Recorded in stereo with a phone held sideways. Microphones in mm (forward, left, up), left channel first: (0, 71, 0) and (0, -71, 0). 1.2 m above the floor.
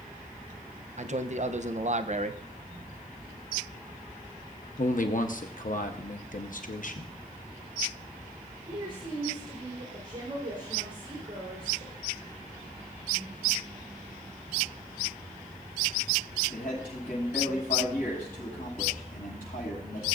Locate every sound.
1.0 s a man speaking: 50° right (ahead or behind), 0.6 m
4.8 s a man speaking: 60° left (ahead or behind), 0.8 m
8.7 s a woman speaking: 35° right (ahead or behind), 3.5 m
16.5 s a man speaking: 70° left (ahead or behind), 7 m